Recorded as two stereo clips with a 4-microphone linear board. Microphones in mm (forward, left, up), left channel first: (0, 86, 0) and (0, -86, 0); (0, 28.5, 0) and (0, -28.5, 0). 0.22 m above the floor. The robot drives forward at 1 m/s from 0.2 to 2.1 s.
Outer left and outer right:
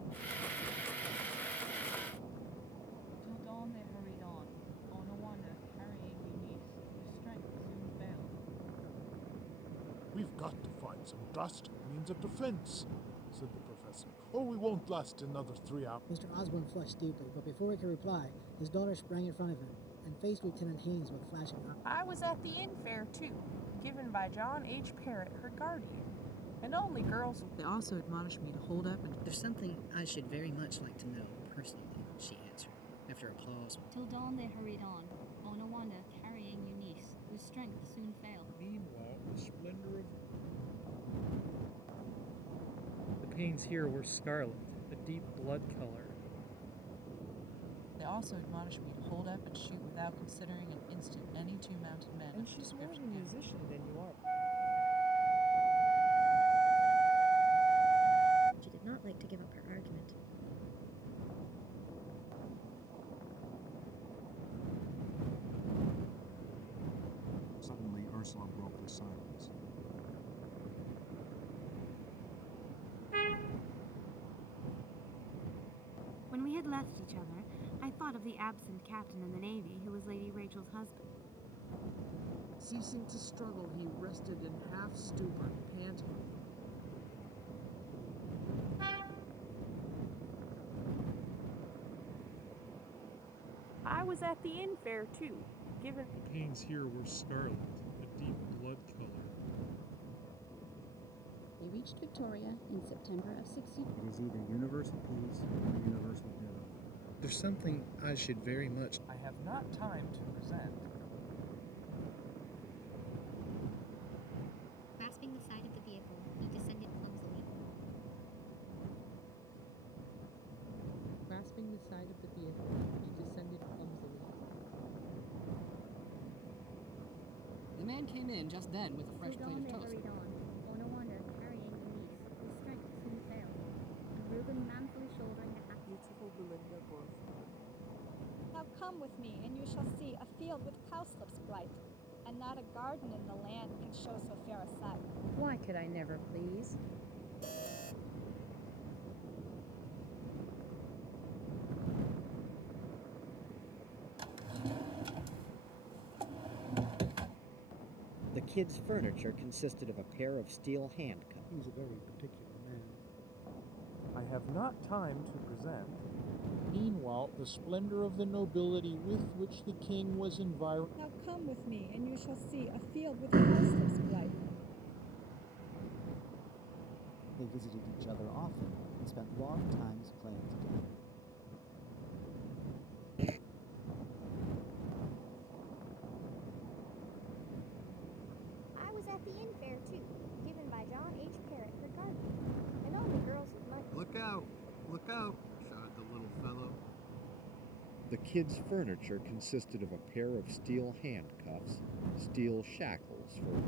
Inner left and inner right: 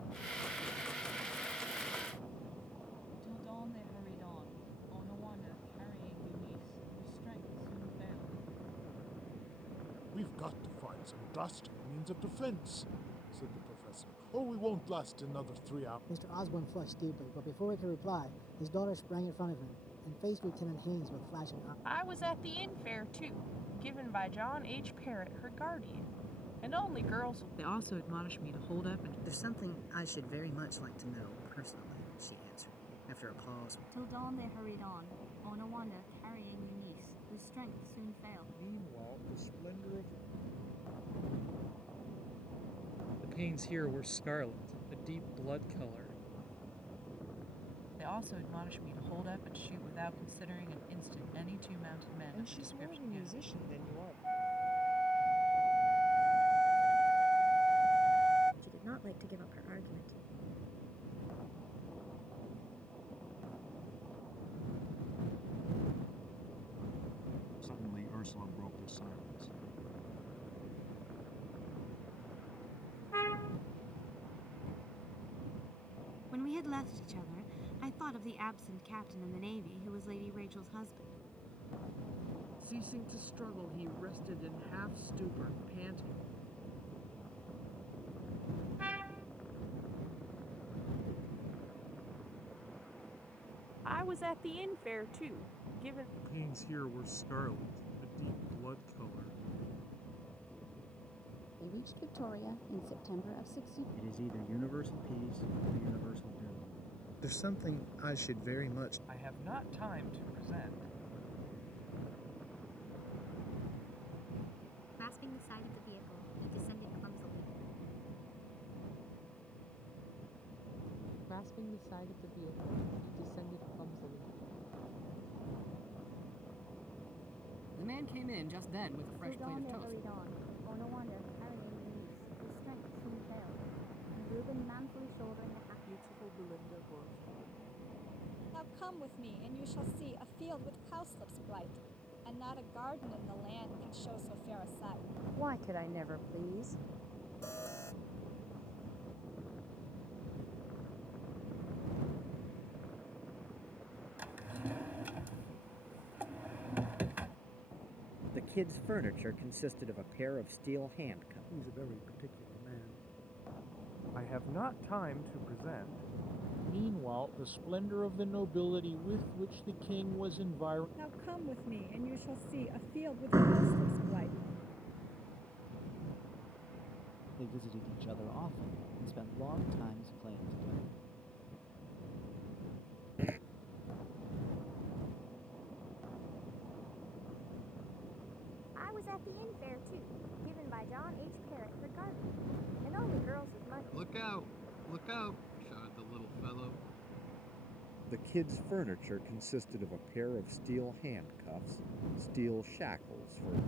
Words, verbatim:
Till dawn they hurried on. Oh, no wonder, carrying Eunice, whose strength soon failed. We've got to find some drastic means of defense, said the professor, or we won't last another three hours. Mister Osborne flushed deeply, but before he could reply, his daughter sprang in front of him and faced Lieutenant Haynes with flashing eyes. I was at the inn fair, too, given by John H. Parrott, her guardian, and only girls. They also admonished me to hold up and... There's something I should very much like to know, personally, she answered, after a pause. Till dawn they hurried on, oh, no wonder, carrying Eunice, whose strength soon failed. Meanwhile, the splendor of... The pains here were scarlet, a deep blood color. They also admonished me to hold up and shoot without considering an instant any two mounted men. And she's more of a musician than you are. She did not like to give up her argument. Suddenly, Ursula broke her silence. When we had left each other, I thought of the absent captain in the Navy who was Lady Rachel's husband. Ceasing to struggle, he rested in half stupor, panting. I was at the inn fair, too, given... The pains here were scarlet, a deep blood color. They reached Victoria in September of sixteen... It is either universal peace or universal doom. There's something I should very much... I have not time to present. Grasping the side of the vehicle, he descended clumsily. Grasping the side of the vehicle, he descended clumsily. The man came in just then with a fresh plate of toast. Oh, no wonder, carrying Eunice, his strength soon failed. He laid a manful shoulder on the beautiful Belinda Gorth. Now come with me, and you shall see a field with cowslips bright, and not a garden in the land can show so fair a sight. Why could I never please? The kid's furniture consisted of a pair of steel handcuffs. He's a very particular man. I have not time to present. Meanwhile, the splendor of the nobility with which the king was environed... Now come with me, and you shall see a field with cowslips bright. They visited each other often and spent long times playing together. I was at the inn fair, too, given by John H. Parrott, her guardian, and only girls with money. Look out! Look out! Shouted the little fellow. The kid's furniture consisted of a pair of steel handcuffs, steel shackles for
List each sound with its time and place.
3.2 s a woman speaking: 10° left (ahead or behind)
10.1 s a man speaking: centre (ahead or behind)
16.1 s a man speaking: 80° left
21.9 s a woman speaking: 20° left (ahead or behind)
27.6 s a woman speaking: 25° left (ahead or behind)
29.2 s a man speaking: 55° left (ahead or behind)
33.9 s a woman speaking: 50° right (ahead or behind)
38.5 s a man speaking: 70° left (ahead or behind)
43.2 s a man speaking: 10° left (ahead or behind)
48.0 s a woman speaking: 30° right (ahead or behind)
52.3 s a woman speaking: 10° right (ahead or behind)
54.2 s a flute: 5° right (ahead or behind)
58.6 s a woman speaking: 55° right (ahead or behind)
67.6 s a man speaking: 25° left (ahead or behind)
73.1 s a trumpet: 55° left (ahead or behind)
76.3 s a woman speaking: 10° right (ahead or behind)
82.6 s a woman speaking: 25° right (ahead or behind)
88.8 s a trumpet: 25° right (ahead or behind)
93.8 s a woman speaking: 10° right (ahead or behind)
96.2 s a man speaking: 60° left (ahead or behind)
101.6 s a woman speaking: 70° left (ahead or behind)
104.0 s a man speaking: 20° left (ahead or behind)
107.2 s a man speaking: 60° left (ahead or behind)
109.1 s a man speaking: 25° right (ahead or behind)
115.0 s a woman speaking: 45° left (ahead or behind)
121.3 s a woman speaking: 75° left (ahead or behind)
127.8 s a man speaking: 35° right (ahead or behind)
129.2 s a woman speaking: 80° right
135.9 s a woman speaking: 15° right (ahead or behind)
138.5 s a woman speaking: 5° left (ahead or behind)
145.4 s a woman speaking: 65° right (ahead or behind)
147.4 s an alarm: 55° left (ahead or behind)
154.2 s a drawer: 30° right (ahead or behind)
158.3 s a man speaking: 40° right (ahead or behind)
161.5 s a man speaking: 45° left (ahead or behind)
164.2 s a man speaking: 30° left (ahead or behind)
166.7 s a man speaking: 30° right (ahead or behind)
171.0 s a woman speaking: 35° right (ahead or behind)
173.3 s a door slam: 65° right (ahead or behind)
177.4 s a man speaking: 20° left (ahead or behind)
183.2 s a door slam: 35° right (ahead or behind)
188.8 s a woman speaking: 40° right (ahead or behind)
193.9 s a man speaking: 15° left (ahead or behind)
198.1 s a man speaking: 50° right (ahead or behind)